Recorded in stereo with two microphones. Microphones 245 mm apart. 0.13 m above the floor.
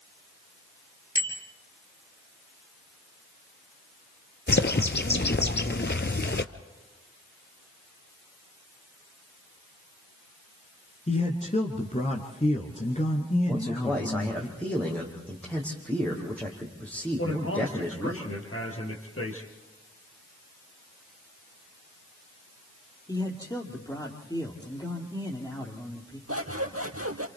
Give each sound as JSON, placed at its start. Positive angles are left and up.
{"t": 1.1, "sound": "a bicycle bell", "side_deg": -55, "distance_m": 2.5}
{"t": 4.5, "sound": "a bird", "side_deg": 45, "distance_m": 0.7}
{"t": 11.1, "sound": "a man speaking", "side_deg": 30, "distance_m": 1.6}
{"t": 13.5, "sound": "a man speaking", "side_deg": 5, "distance_m": 5.0}
{"t": 17.2, "sound": "a man speaking", "side_deg": 65, "distance_m": 3.5}
{"t": 23.1, "sound": "a man speaking", "side_deg": 15, "distance_m": 3.5}
{"t": 26.3, "sound": "scissors", "side_deg": -70, "distance_m": 1.6}